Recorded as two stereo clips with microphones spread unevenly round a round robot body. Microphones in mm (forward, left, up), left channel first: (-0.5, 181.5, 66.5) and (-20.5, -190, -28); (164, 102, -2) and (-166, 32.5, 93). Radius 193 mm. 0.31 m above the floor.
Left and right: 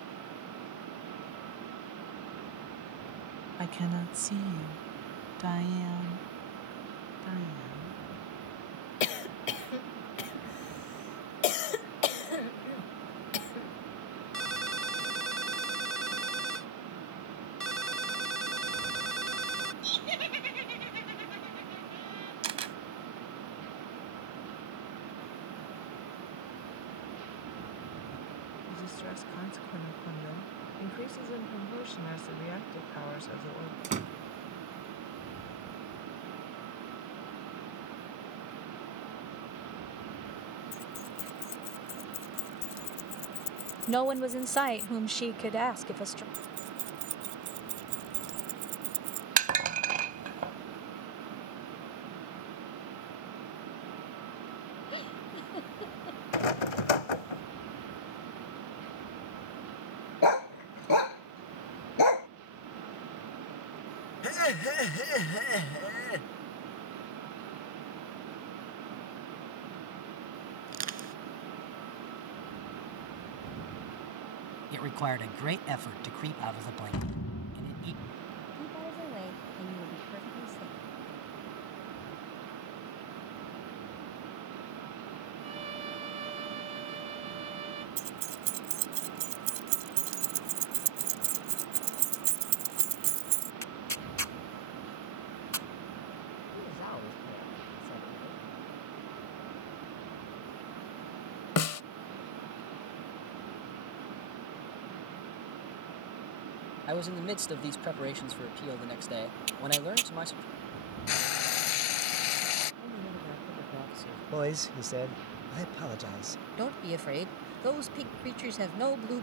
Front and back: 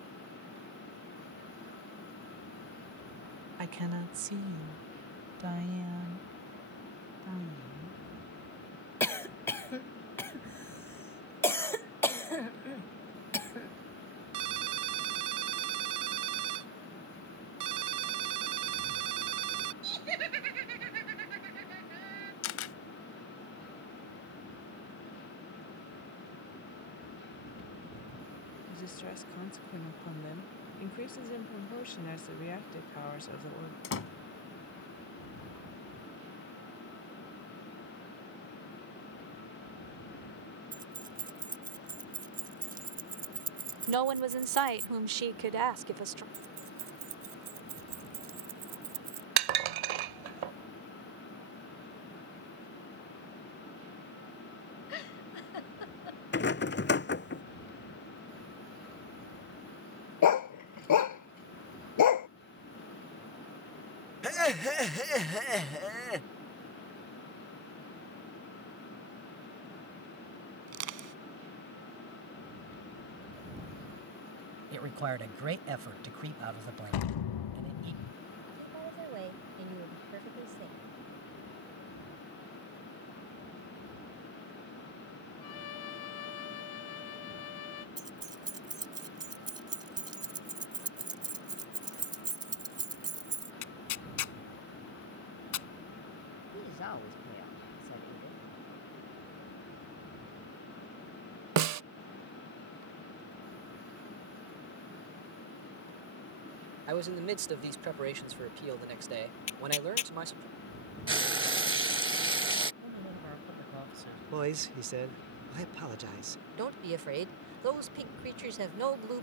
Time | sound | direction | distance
3.6 | a woman speaking | 155° right | ?
9.0 | a cough | 80° left | ?
14.3 | a ringtone | straight behind | ?
19.8 | laughter | 140° right | ?
22.4 | a camera shutter | 25° right | ?
28.7 | a woman speaking | 25° left | ?
33.8 | a door slam | 30° right | ?
40.7 | keys jangling | 120° left | ?
43.9 | a woman speaking | 165° right | ?
46.3 | keys jangling | 110° right | ?
49.4 | dishes clattering | 150° right | ?
54.9 | a giggle | 10° left | ?
56.3 | a rattle | 75° left | ?
60.2 | a dog barking | 50° left | ?
64.2 | laughter | 50° left | ?
70.7 | crushing | 155° right | ?
74.7 | a man speaking | 105° right | ?
76.9 | an explosion | 30° left | ?
78.5 | a woman speaking | 175° right | ?
85.4 | a violin | 20° right | ?
88.0 | keys jangling | 80° right | ?
93.6 | tearing paper | straight ahead | ?
96.5 | a woman speaking | 40° left | ?
101.6 | a snare drum | 145° left | ?
106.9 | a man speaking | 155° right | ?
109.5 | tearing paper | 40° right | ?
111.1 | frying | 115° left | ?
112.8 | a man speaking | 145° right | ?
114.3 | a man speaking | 145° right | ?
116.6 | a woman speaking | 130° right | ?